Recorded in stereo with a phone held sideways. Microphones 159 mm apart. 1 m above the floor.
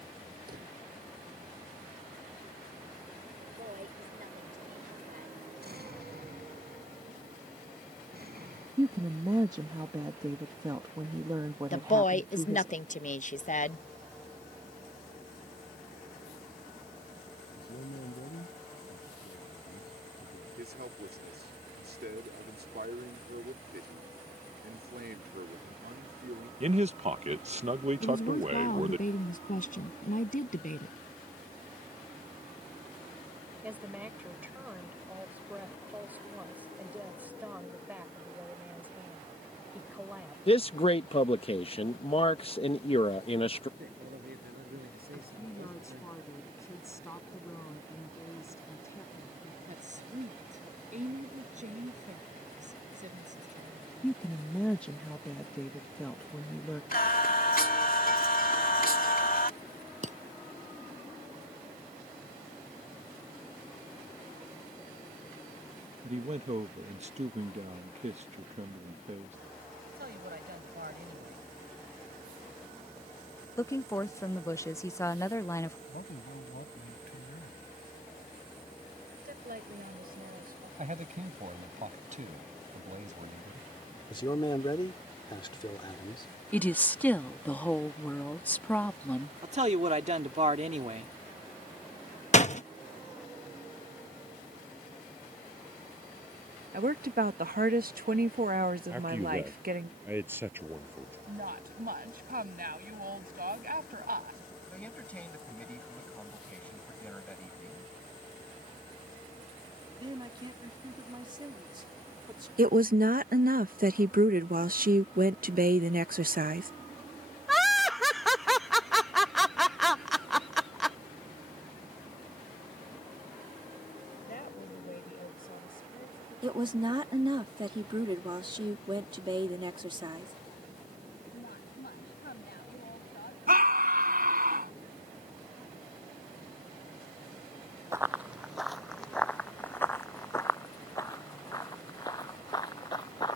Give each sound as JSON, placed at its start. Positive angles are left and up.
{"t": 0.5, "sound": "a drawer", "side_deg": -70}
{"t": 3.4, "sound": "a woman speaking", "side_deg": -60}
{"t": 5.6, "sound": "an explosion", "side_deg": -85}
{"t": 8.8, "sound": "a woman speaking", "side_deg": -25}
{"t": 11.7, "sound": "a woman speaking", "side_deg": 50}
{"t": 17.6, "sound": "a man speaking", "side_deg": 85}
{"t": 20.6, "sound": "a man speaking", "side_deg": -80}
{"t": 26.6, "sound": "a man speaking", "side_deg": -45}
{"t": 28.0, "sound": "a woman speaking", "side_deg": 55}
{"t": 33.6, "sound": "a woman speaking", "side_deg": -10}
{"t": 40.5, "sound": "a man speaking", "side_deg": 35}
{"t": 43.8, "sound": "a man speaking", "side_deg": -75}
{"t": 45.1, "sound": "a woman speaking", "side_deg": 15}
{"t": 49.7, "sound": "a woman speaking", "side_deg": -50}
{"t": 54.0, "sound": "a woman speaking", "side_deg": 5}
{"t": 56.9, "sound": "singing", "side_deg": 65}
{"t": 60.0, "sound": "breaking glass", "side_deg": -50}
{"t": 66.0, "sound": "a man speaking", "side_deg": -45}
{"t": 69.8, "sound": "a man speaking", "side_deg": -80}
{"t": 73.6, "sound": "a woman speaking", "side_deg": 20}
{"t": 75.9, "sound": "a man speaking", "side_deg": 85}
{"t": 79.2, "sound": "a woman speaking", "side_deg": -70}
{"t": 80.8, "sound": "a man speaking", "side_deg": -50}
{"t": 84.1, "sound": "a man speaking", "side_deg": 30}
{"t": 86.5, "sound": "a woman speaking", "side_deg": 10}
{"t": 89.4, "sound": "a man speaking", "side_deg": -45}
{"t": 92.3, "sound": "a door slam", "side_deg": 45}
{"t": 96.7, "sound": "a woman speaking", "side_deg": -65}
{"t": 98.9, "sound": "a man speaking", "side_deg": -15}
{"t": 101.3, "sound": "a woman speaking", "side_deg": -65}
{"t": 104.7, "sound": "a man speaking", "side_deg": 10}
{"t": 109.9, "sound": "a man speaking", "side_deg": -30}
{"t": 112.6, "sound": "a woman speaking", "side_deg": -65}
{"t": 117.5, "sound": "laughter", "side_deg": 0}
{"t": 124.2, "sound": "a woman speaking", "side_deg": 65}
{"t": 126.4, "sound": "a woman speaking", "side_deg": -30}
{"t": 131.3, "sound": "a woman speaking", "side_deg": 80}
{"t": 133.5, "sound": "a scream", "side_deg": -65}
{"t": 137.9, "sound": "running footsteps", "side_deg": -15}